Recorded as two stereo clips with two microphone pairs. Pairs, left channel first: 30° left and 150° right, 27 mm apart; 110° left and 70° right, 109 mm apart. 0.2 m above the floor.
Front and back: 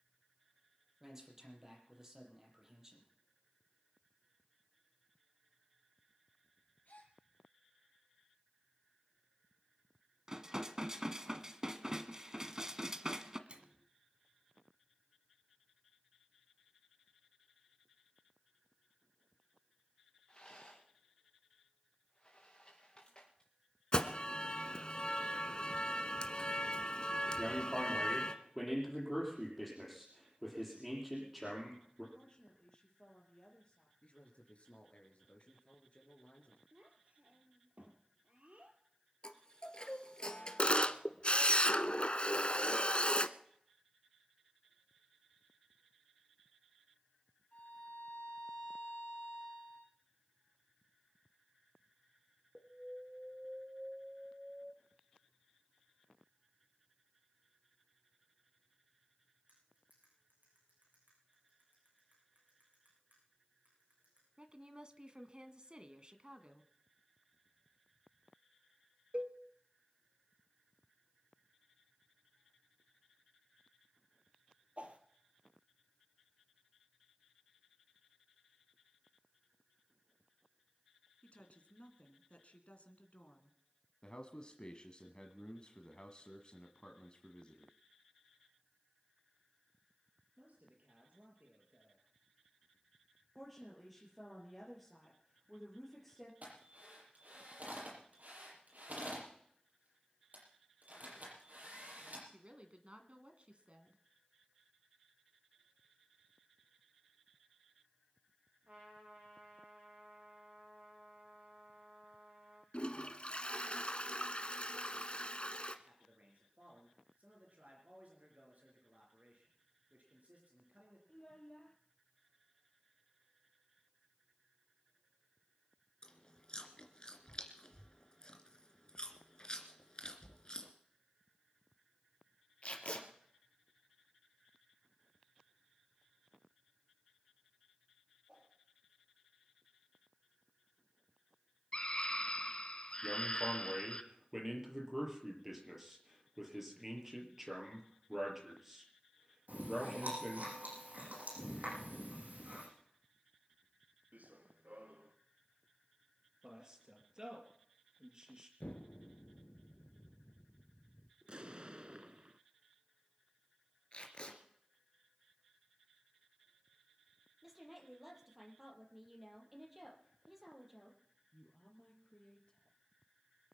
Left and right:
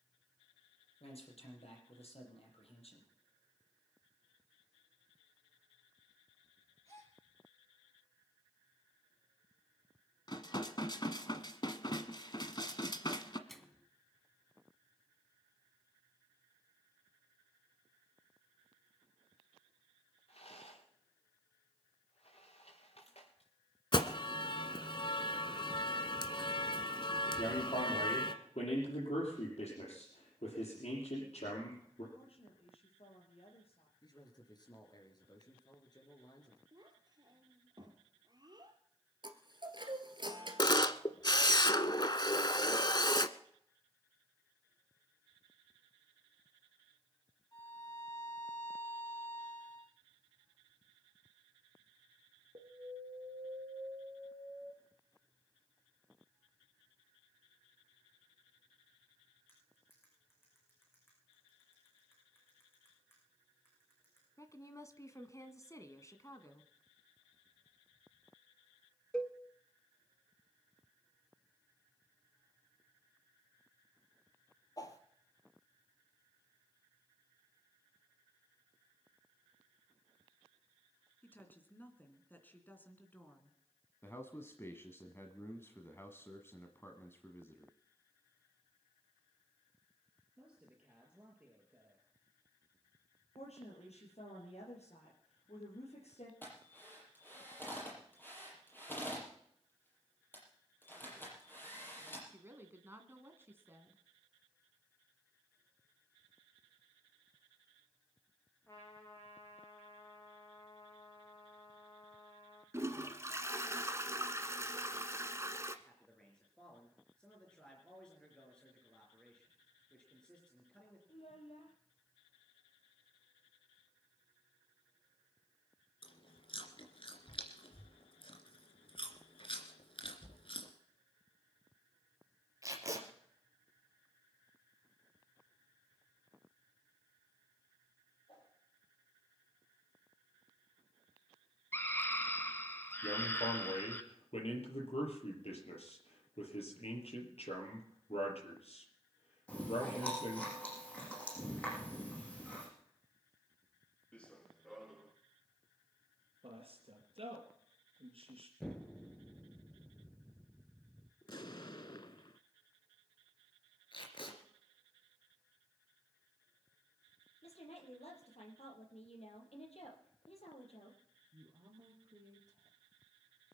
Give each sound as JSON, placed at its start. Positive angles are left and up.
{"t": 1.0, "sound": "a man speaking", "azimuth_deg": 130, "distance_m": 6.0}
{"t": 6.8, "sound": "a gasp", "azimuth_deg": 50, "distance_m": 5.5}
{"t": 10.3, "sound": "dishes clattering", "azimuth_deg": 140, "distance_m": 1.2}
{"t": 13.5, "sound": "a microwave", "azimuth_deg": -165, "distance_m": 1.6}
{"t": 20.3, "sound": "a rattle", "azimuth_deg": 85, "distance_m": 4.5}
{"t": 23.9, "sound": "an alarm", "azimuth_deg": 75, "distance_m": 1.4}
{"t": 27.4, "sound": "a man speaking", "azimuth_deg": 120, "distance_m": 6.0}
{"t": 32.1, "sound": "a woman speaking", "azimuth_deg": 85, "distance_m": 5.0}
{"t": 34.0, "sound": "a man speaking", "azimuth_deg": 60, "distance_m": 3.0}
{"t": 36.7, "sound": "a child speaking", "azimuth_deg": -120, "distance_m": 3.5}
{"t": 39.2, "sound": "a chime", "azimuth_deg": -30, "distance_m": 1.9}
{"t": 40.6, "sound": "a camera shutter", "azimuth_deg": 65, "distance_m": 0.8}
{"t": 47.5, "sound": "a violin", "azimuth_deg": 50, "distance_m": 6.0}
{"t": 52.5, "sound": "an alarm", "azimuth_deg": -75, "distance_m": 1.3}
{"t": 59.5, "sound": "cutlery clinking", "azimuth_deg": 180, "distance_m": 9.0}
{"t": 64.4, "sound": "a woman speaking", "azimuth_deg": 160, "distance_m": 1.6}
{"t": 69.1, "sound": "a cowbell", "azimuth_deg": -170, "distance_m": 0.8}
{"t": 74.8, "sound": "a whoosh", "azimuth_deg": 165, "distance_m": 1.9}
{"t": 81.2, "sound": "a woman speaking", "azimuth_deg": 40, "distance_m": 2.5}
{"t": 84.0, "sound": "a man speaking", "azimuth_deg": 55, "distance_m": 1.3}
{"t": 90.4, "sound": "a man speaking", "azimuth_deg": -150, "distance_m": 4.0}
{"t": 93.3, "sound": "a woman speaking", "azimuth_deg": 115, "distance_m": 4.0}
{"t": 96.4, "sound": "a drill", "azimuth_deg": 180, "distance_m": 7.5}
{"t": 102.3, "sound": "a woman speaking", "azimuth_deg": -135, "distance_m": 2.0}
{"t": 108.7, "sound": "a trumpet", "azimuth_deg": 175, "distance_m": 6.0}
{"t": 112.7, "sound": "a toilet flushing", "azimuth_deg": -10, "distance_m": 1.3}
{"t": 115.8, "sound": "a man speaking", "azimuth_deg": -170, "distance_m": 4.0}
{"t": 121.1, "sound": "a child speaking", "azimuth_deg": 85, "distance_m": 3.0}
{"t": 126.0, "sound": "chewing", "azimuth_deg": 80, "distance_m": 2.5}
{"t": 132.6, "sound": "tape being pulled", "azimuth_deg": -15, "distance_m": 3.5}
{"t": 138.3, "sound": "a whoosh", "azimuth_deg": 145, "distance_m": 6.5}
{"t": 141.7, "sound": "a scream", "azimuth_deg": 50, "distance_m": 1.8}
{"t": 143.0, "sound": "a man speaking", "azimuth_deg": 125, "distance_m": 6.0}
{"t": 149.5, "sound": "chewing", "azimuth_deg": -175, "distance_m": 8.5}
{"t": 154.1, "sound": "running footsteps", "azimuth_deg": -175, "distance_m": 2.0}
{"t": 156.4, "sound": "a man speaking", "azimuth_deg": -95, "distance_m": 3.0}
{"t": 158.6, "sound": "an explosion", "azimuth_deg": 25, "distance_m": 1.5}
{"t": 161.2, "sound": "an explosion", "azimuth_deg": 155, "distance_m": 0.5}
{"t": 163.9, "sound": "tape being pulled", "azimuth_deg": 70, "distance_m": 3.0}
{"t": 167.4, "sound": "a woman speaking", "azimuth_deg": 120, "distance_m": 5.0}
{"t": 171.3, "sound": "a woman speaking", "azimuth_deg": -25, "distance_m": 4.0}